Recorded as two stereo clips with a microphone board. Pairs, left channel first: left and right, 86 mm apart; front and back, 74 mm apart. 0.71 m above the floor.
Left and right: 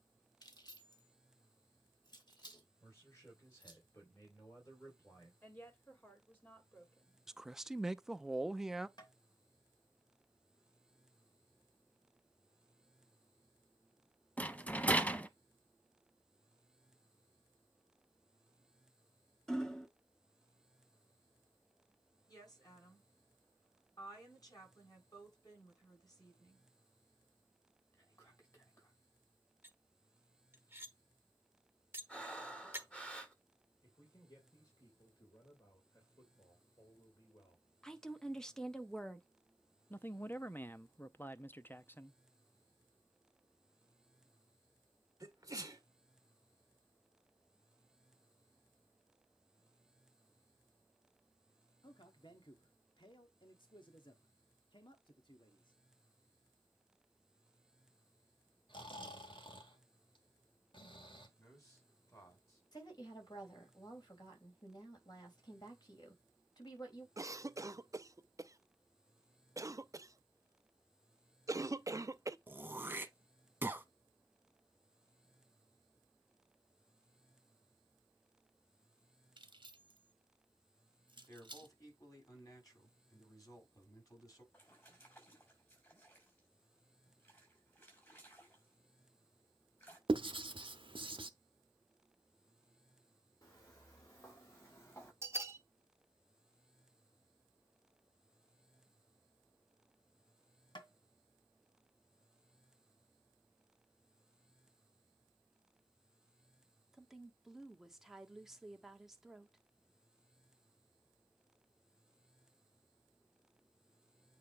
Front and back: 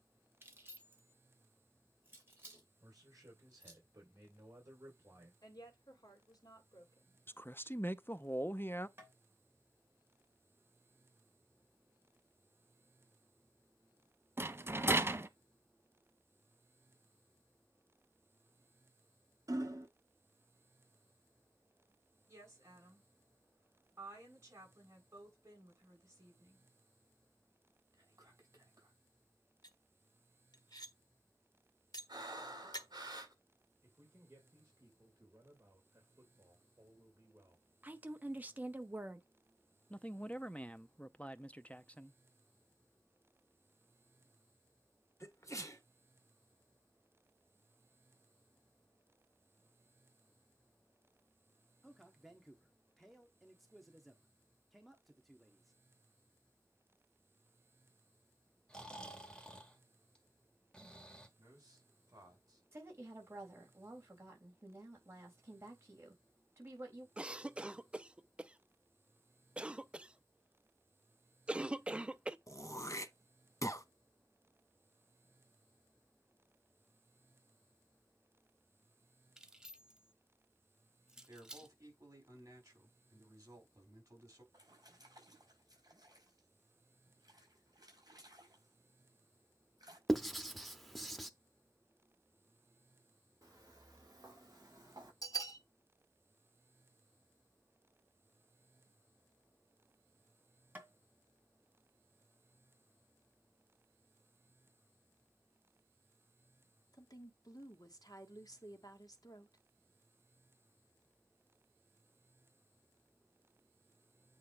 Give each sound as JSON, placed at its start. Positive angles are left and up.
{"t": 0.4, "sound": "keys jangling", "azimuth_deg": 125, "distance_m": 1.4}
{"t": 2.8, "sound": "a man speaking", "azimuth_deg": 145, "distance_m": 3.5}
{"t": 5.4, "sound": "a woman speaking", "azimuth_deg": 20, "distance_m": 2.5}
{"t": 7.3, "sound": "a man speaking", "azimuth_deg": -10, "distance_m": 0.5}
{"t": 9.0, "sound": "tapping", "azimuth_deg": 120, "distance_m": 3.0}
{"t": 14.4, "sound": "a rattle", "azimuth_deg": 155, "distance_m": 0.7}
{"t": 19.5, "sound": "hammering", "azimuth_deg": 170, "distance_m": 1.2}
{"t": 22.3, "sound": "a woman speaking", "azimuth_deg": 135, "distance_m": 6.5}
{"t": 27.9, "sound": "whispering", "azimuth_deg": 145, "distance_m": 5.0}
{"t": 29.6, "sound": "cutlery clinking", "azimuth_deg": -25, "distance_m": 1.1}
{"t": 32.1, "sound": "breathing", "azimuth_deg": 165, "distance_m": 1.6}
{"t": 33.8, "sound": "a man speaking", "azimuth_deg": 125, "distance_m": 3.0}
{"t": 37.8, "sound": "a woman speaking", "azimuth_deg": 160, "distance_m": 0.8}
{"t": 39.9, "sound": "a man speaking", "azimuth_deg": 50, "distance_m": 0.5}
{"t": 45.2, "sound": "a sneeze", "azimuth_deg": -45, "distance_m": 1.8}
{"t": 51.8, "sound": "a man speaking", "azimuth_deg": 90, "distance_m": 1.2}
{"t": 58.7, "sound": "snoring", "azimuth_deg": 80, "distance_m": 1.8}
{"t": 61.4, "sound": "a man speaking", "azimuth_deg": 145, "distance_m": 5.0}
{"t": 62.7, "sound": "a woman speaking", "azimuth_deg": 125, "distance_m": 3.5}
{"t": 67.2, "sound": "a cough", "azimuth_deg": -110, "distance_m": 0.5}
{"t": 72.5, "sound": "throat clearing", "azimuth_deg": -30, "distance_m": 0.8}
{"t": 79.4, "sound": "keys jangling", "azimuth_deg": -95, "distance_m": 1.1}
{"t": 81.3, "sound": "a man speaking", "azimuth_deg": 135, "distance_m": 5.5}
{"t": 84.5, "sound": "a splash", "azimuth_deg": 150, "distance_m": 4.5}
{"t": 90.1, "sound": "writing", "azimuth_deg": -90, "distance_m": 0.8}
{"t": 93.4, "sound": "footsteps", "azimuth_deg": 140, "distance_m": 5.0}
{"t": 95.2, "sound": "a bell", "azimuth_deg": -35, "distance_m": 1.3}
{"t": 100.8, "sound": "tapping", "azimuth_deg": 115, "distance_m": 2.5}
{"t": 106.9, "sound": "a woman speaking", "azimuth_deg": -5, "distance_m": 1.5}